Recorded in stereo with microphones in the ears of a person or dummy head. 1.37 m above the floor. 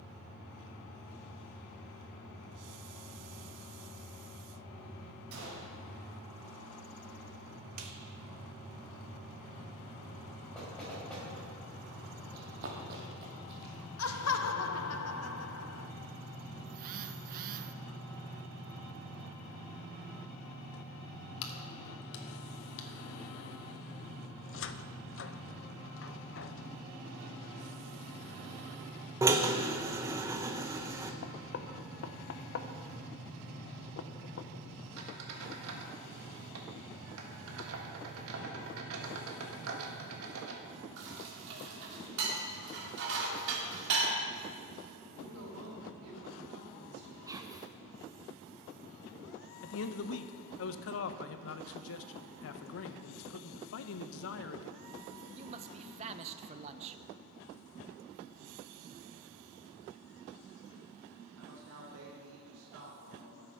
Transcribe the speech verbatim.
At the end of the week, I was cut off by hypnotic suggestion. Half a grain. It's put me fighting the desire again. You must be famished for lunch.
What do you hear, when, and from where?
5.3 s a gunshot: 80° right, 4 m
7.8 s a snare drum: 40° right (ahead or behind), 1.0 m
10.6 s knocking: 5° left (ahead or behind), 5 m
12.3 s running footsteps: 50° right (ahead or behind), 3 m; by 13.7 s 60° right (ahead or behind), 3 m
14.0 s laughter: 75° left (ahead or behind), 0.9 m
16.7 s a phone buzzing: 45° right (ahead or behind), 0.8 m
21.4 s a crack: 60° left (ahead or behind), 1.6 m
24.4 s a cupboard door: 55° left (ahead or behind), 0.5 m
29.2 s a drill: 15° right (ahead or behind), 0.6 m
31.2 s knocking: 60° left (ahead or behind), 0.7 m
35.0 s a squeak: 80° right, 1.4 m
41.0 s dishes clattering: 70° right (ahead or behind), 2 m
45.0 s a woman speaking: 90° right, 5 m
47.3 s whispering: 10° right (ahead or behind), 0.8 m
49.6 s a man speaking: 65° left (ahead or behind), 0.7 m
55.4 s a man speaking: 35° right (ahead or behind), 0.7 m
61.4 s a man speaking: 70° right (ahead or behind), 1.6 m